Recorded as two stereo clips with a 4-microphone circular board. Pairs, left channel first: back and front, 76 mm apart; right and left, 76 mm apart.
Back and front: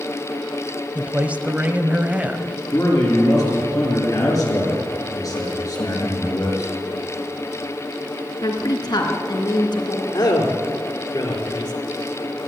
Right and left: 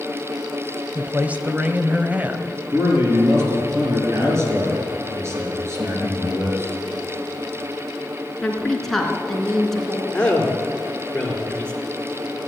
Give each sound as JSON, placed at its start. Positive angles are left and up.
{"t": 0.9, "sound": "a man speaking", "azimuth_deg": 50, "distance_m": 1.0}
{"t": 2.7, "sound": "a man speaking", "azimuth_deg": 140, "distance_m": 5.0}
{"t": 8.4, "sound": "a woman speaking", "azimuth_deg": -175, "distance_m": 3.0}
{"t": 10.1, "sound": "a man speaking", "azimuth_deg": -165, "distance_m": 3.5}